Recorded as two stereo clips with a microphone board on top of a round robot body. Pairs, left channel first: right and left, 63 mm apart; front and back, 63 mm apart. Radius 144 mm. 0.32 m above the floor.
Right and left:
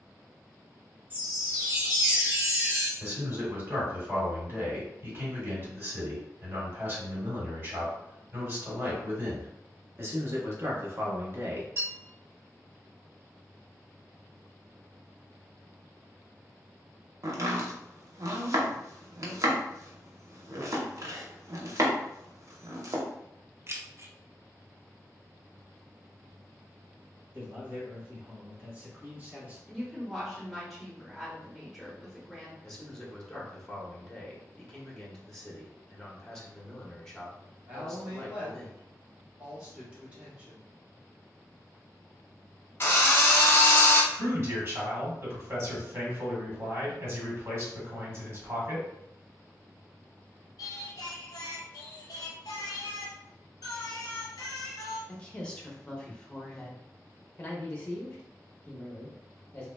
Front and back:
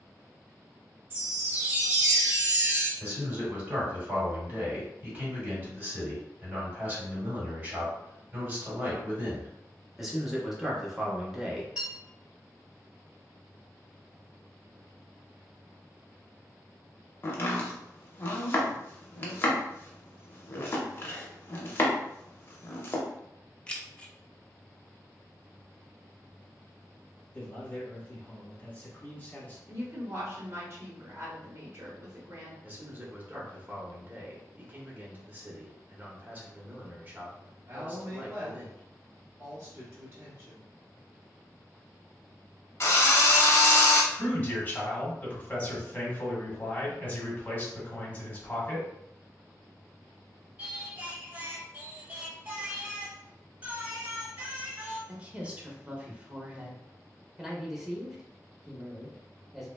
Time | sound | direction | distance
1.1 | a chime | 135° left | 1.6 m
3.0 | a man speaking | 125° left | 1.7 m
10.0 | a man speaking | 100° left | 1.2 m
11.8 | a bell | 105° left | 1.6 m
17.2 | chopping | 55° left | 0.6 m
23.7 | keys jangling | 65° left | 0.6 m
27.3 | a man speaking | 45° left | 1.5 m
29.7 | a woman speaking | straight behind | 1.2 m
32.6 | a man speaking | 165° right | 1.0 m
37.7 | a woman speaking | 145° left | 1.1 m
42.8 | a drill | 40° right | 0.8 m
44.1 | a man speaking | 60° left | 1.5 m
50.6 | singing | 115° right | 0.5 m
55.1 | a woman speaking | 145° right | 1.0 m
57.4 | a man speaking | 105° right | 0.8 m